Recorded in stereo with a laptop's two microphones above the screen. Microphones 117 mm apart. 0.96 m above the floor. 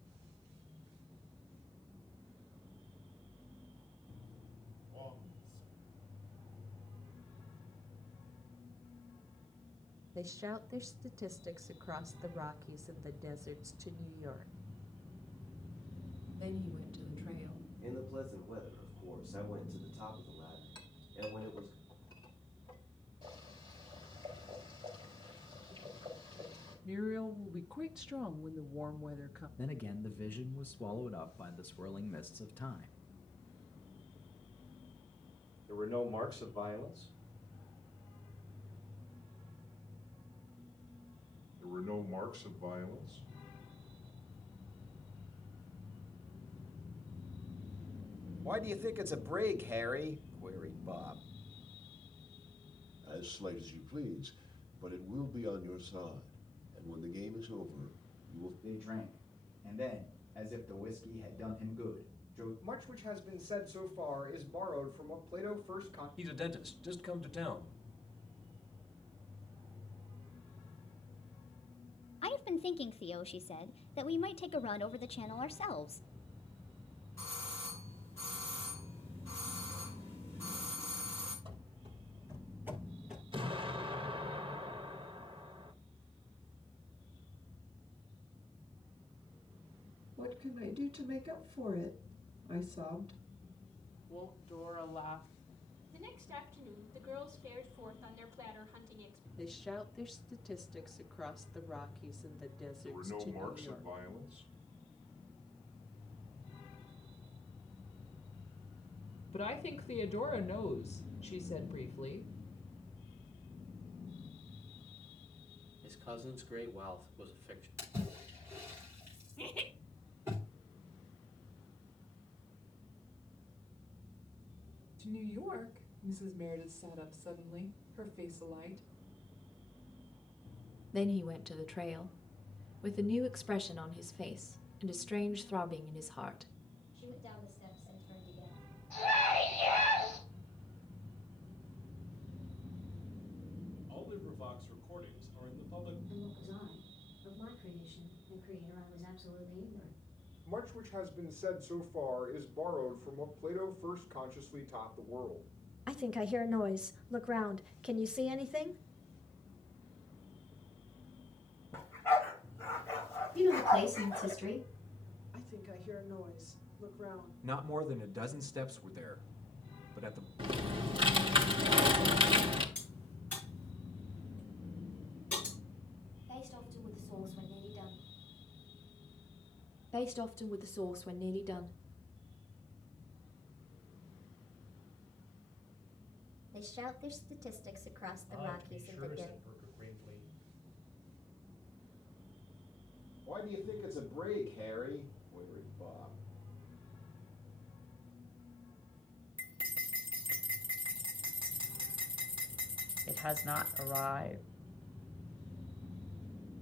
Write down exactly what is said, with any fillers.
They shout their statistics across the Rockies and the deserts to New York. Then he went to the trail. In the pleasant weather, of course, I went to the top of the ladder. And when it was... Muriel will be quite strong when the warm weather comes. Then again, the vision was swallowed up by the swirling mists of time. There were no marks of violence. There were no marks of violence. Why do you think it's a brig, Harry? Queried Bob. As slight as you please, but it will be on your side. And when the game is over, you will... They drank. And then, as if the whiskey had done him good, Joe... Much which has been said so far is borrowed from what Plato first con... He's a dentist. Just come to town. I have been thinking, Theo, she said, that we might take a run over the channel ourselves. What can I do to make up for it? I sobbed. Won't Dora laugh? The next afternoon, the girls fared forth on their platter hunting expedition. They shout their statistics across the Rockies and the deserts to New York. There were no marks of violence. But I think Theodora knows, she said briefly. His cousin's great wealth was a fiction. To New York? Missus Meredith sat up suddenly, her face alight. Then he went to the trail, with a new expression on his face and a strange throbbing in his heart. She went down the steps and turned again. Yes! All LibriVox recordings are in the public... And what was I? Of my creation, the creator, I was absolutely ignorant. Much which has been said so far is borrowed from what Plato first consciously taught the world. I think I hear a noise. Look round. Can you see anything? You know the place and its history. I think I hear a noise. Look round. Not more than a dozen steps were there, but at the... Based often with the source when nearly done. Based often with the source when nearly done. They shout their statistics across the ah, Rockies and sure, the dead. Why do you think it's a brig, Harry? Queried Bob. It has not arrived.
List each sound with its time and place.
4.8 s a man speaking: 40° right (ahead or behind), 4 m
10.2 s a woman speaking: 25° right (ahead or behind), 0.5 m
16.4 s a woman speaking: 50° right (ahead or behind), 2.5 m
17.8 s a man speaking: 15° right (ahead or behind), 2.5 m
20.8 s a clink: 40° left (ahead or behind), 1.6 m
23.2 s boiling: 40° right (ahead or behind), 3.5 m
26.9 s a woman speaking: 5° right (ahead or behind), 0.7 m
29.6 s a man speaking: 15° left (ahead or behind), 0.6 m
35.7 s a man speaking: 35° left (ahead or behind), 3 m
41.6 s a man speaking: 40° right (ahead or behind), 3 m
48.5 s a man speaking: 20° right (ahead or behind), 0.9 m
53.0 s a man speaking: 40° right (ahead or behind), 1.1 m
58.6 s a man speaking: 20° right (ahead or behind), 2 m
62.6 s a man speaking: 35° right (ahead or behind), 3.5 m
66.2 s a man speaking: centre (ahead or behind), 1.4 m
72.2 s a woman speaking: 60° left (ahead or behind), 0.5 m
77.2 s a doorbell: 25° left (ahead or behind), 2.5 m
81.5 s running footsteps: 40° right (ahead or behind), 1.2 m; by 83.2 s 5° right (ahead or behind), 1.0 m
83.3 s an explosion: 50° right (ahead or behind), 0.8 m
90.2 s a woman speaking: 50° right (ahead or behind), 3.5 m
94.1 s a woman speaking: 55° left (ahead or behind), 1.3 m
95.9 s a woman speaking: 30° right (ahead or behind), 2 m
99.4 s a woman speaking: centre (ahead or behind), 1.1 m
102.8 s a man speaking: 15° right (ahead or behind), 2.0 m
109.3 s a woman speaking: 70° left (ahead or behind), 0.9 m
115.8 s a man speaking: 25° right (ahead or behind), 1.6 m
117.8 s a splash: 25° right (ahead or behind), 3.5 m
119.4 s laughter: 10° left (ahead or behind), 1.1 m
125.0 s a woman speaking: 25° right (ahead or behind), 1.9 m
130.9 s a woman speaking: centre (ahead or behind), 0.9 m
136.9 s a woman speaking: 60° left (ahead or behind), 1.9 m
138.9 s a scream: 15° left (ahead or behind), 6.5 m
143.9 s a man speaking: 50° left (ahead or behind), 2.5 m
146.1 s a woman speaking: 10° right (ahead or behind), 3.5 m
150.4 s a man speaking: 25° right (ahead or behind), 3 m
155.9 s a woman speaking: 10° right (ahead or behind), 0.7 m
161.7 s a dog barking: 25° left (ahead or behind), 1.5 m
163.3 s a woman speaking: 10° left (ahead or behind), 5.5 m
165.3 s a woman speaking: 5° right (ahead or behind), 2.5 m
167.4 s a man speaking: 30° right (ahead or behind), 0.9 m
170.4 s typing on a keyboard: 45° right (ahead or behind), 1.0 m
172.8 s a crack: 10° left (ahead or behind), 6 m
176.3 s a woman speaking: 35° left (ahead or behind), 5.5 m
179.9 s a woman speaking: 25° left (ahead or behind), 1.2 m
186.5 s a woman speaking: 30° right (ahead or behind), 1.4 m
188.3 s a man speaking: 30° right (ahead or behind), 4 m
193.3 s a man speaking: 25° left (ahead or behind), 1.8 m
199.4 s cutlery clinking: 45° right (ahead or behind), 1.0 m
203.1 s a woman speaking: 5° right (ahead or behind), 1.1 m